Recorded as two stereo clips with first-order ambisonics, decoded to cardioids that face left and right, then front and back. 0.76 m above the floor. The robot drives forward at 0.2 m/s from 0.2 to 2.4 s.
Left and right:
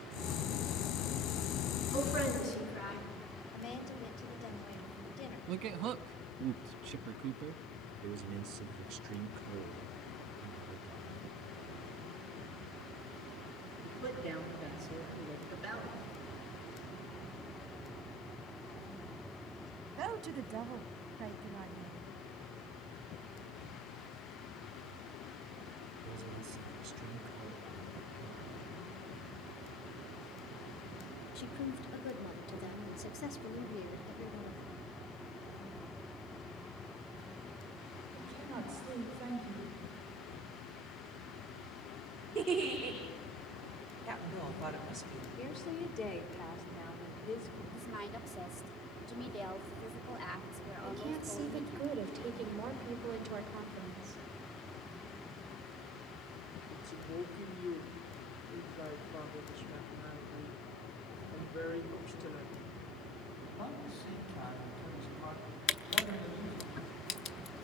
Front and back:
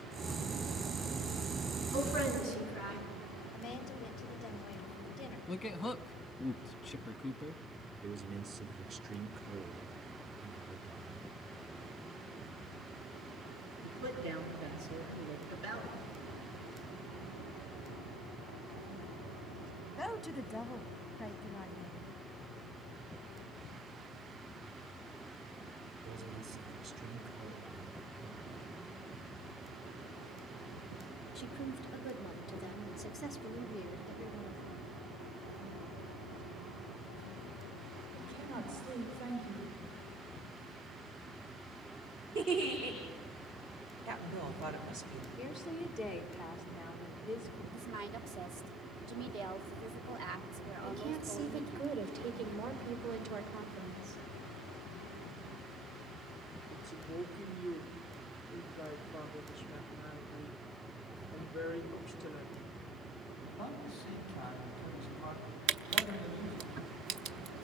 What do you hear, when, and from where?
1.9 s a woman speaking: 125° left, 8 m
3.5 s a woman speaking: 75° left, 1.9 m
5.5 s a man speaking: 85° right, 0.6 m
8.0 s a man speaking: 125° right, 2 m
13.8 s a woman speaking: 155° left, 8 m
20.0 s a woman speaking: 85° right, 0.6 m
26.0 s a man speaking: 135° right, 3.5 m
31.4 s a woman speaking: 105° left, 1.2 m
38.1 s a woman speaking: 165° right, 5 m
42.4 s a giggle: 170° left, 8 m
44.0 s a woman speaking: 150° left, 3.5 m
45.4 s a woman speaking: 115° left, 2.5 m
47.7 s a woman speaking: 155° left, 1.5 m
50.8 s a woman speaking: 160° right, 2.5 m
56.7 s a woman speaking: 120° left, 1.9 m
63.4 s a man speaking: 120° left, 7 m
65.7 s crushing: 140° left, 0.7 m